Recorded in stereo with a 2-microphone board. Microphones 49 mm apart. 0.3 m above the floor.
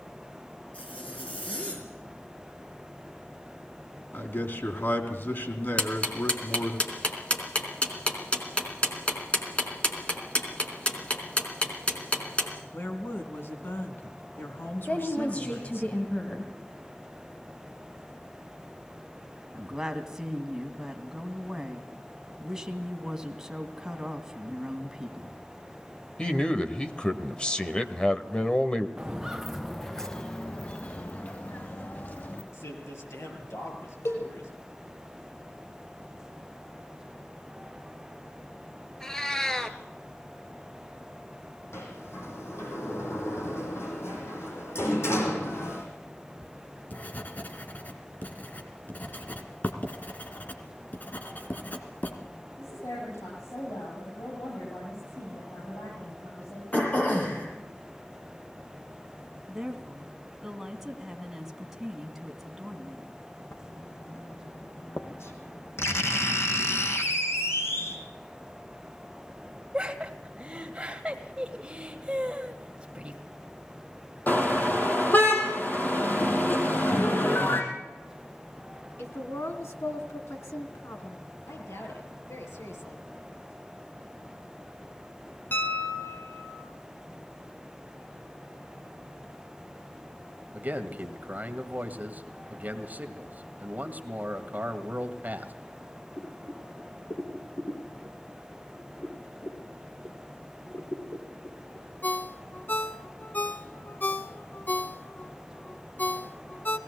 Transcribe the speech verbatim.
I guess your high position there is worth more. Where wood was abundant, your homes were. Then he went straight to the Emperor. I'm glad at seeing you, glad I'm going away, wishing you wasn't so cut off from your own people. He knew that he couldn't have seen it had it been only... This damn dog was serious. Therefore, the lights of heaven as pertaining to its adornment. It's pretty. If the world is full of perplexing problems, I doubt it. Very seriously. Again came the crying of voices, again the signals, and once more a car whirled past.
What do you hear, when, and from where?
0.7 s a zipper: 25° left (ahead or behind), 7 m
4.1 s a man speaking: 50° left (ahead or behind), 3.5 m
5.8 s ticking: 25° left (ahead or behind), 3.5 m
12.7 s a woman speaking: 50° left (ahead or behind), 3 m
14.9 s a woman speaking: 30° left (ahead or behind), 2 m
19.5 s a woman speaking: 10° right (ahead or behind), 2.5 m
26.2 s a man speaking: 20° left (ahead or behind), 0.9 m
29.0 s footsteps: 20° right (ahead or behind), 1.0 m; by 32.4 s 45° left (ahead or behind), 2.5 m
32.5 s a man speaking: 80° left, 6 m
34.0 s a cowbell: 70° left (ahead or behind), 8 m
39.0 s a cat meowing: 10° left (ahead or behind), 1.5 m
41.7 s a sliding door: 65° left (ahead or behind), 5 m
46.4 s writing: 40° left (ahead or behind), 2 m
52.6 s a woman speaking: 70° left (ahead or behind), 9.5 m
56.7 s throat clearing: 35° left (ahead or behind), 8 m
59.5 s a woman speaking: 5° right (ahead or behind), 2.5 m
63.5 s writing: 65° left (ahead or behind), 2.5 m
69.7 s laughter: 25° right (ahead or behind), 1.7 m
74.3 s a car horn: 40° left (ahead or behind), 3.5 m
76.9 s a piano: 60° left (ahead or behind), 3 m
79.0 s a woman speaking: 70° left (ahead or behind), 3 m
81.5 s a woman speaking: 80° left, 6.5 m
85.5 s a piano: 50° left (ahead or behind), 1.8 m
90.5 s a man speaking: 40° right (ahead or behind), 1.7 m
96.2 s boiling: 65° left (ahead or behind), 3.5 m
102.0 s a ringtone: 45° left (ahead or behind), 1.0 m